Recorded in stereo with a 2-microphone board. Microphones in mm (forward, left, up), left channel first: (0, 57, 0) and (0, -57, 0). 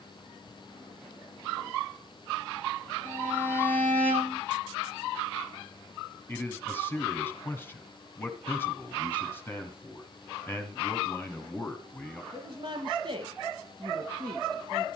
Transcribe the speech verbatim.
It is a serious question what principle we should stand for and what line of work we are. It was my mistake. You were pleased.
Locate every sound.
3.0 s a violin: 15° left (ahead or behind), 6.5 m
6.3 s a man speaking: 20° left (ahead or behind), 2.5 m
12.3 s a woman speaking: 40° right (ahead or behind), 6 m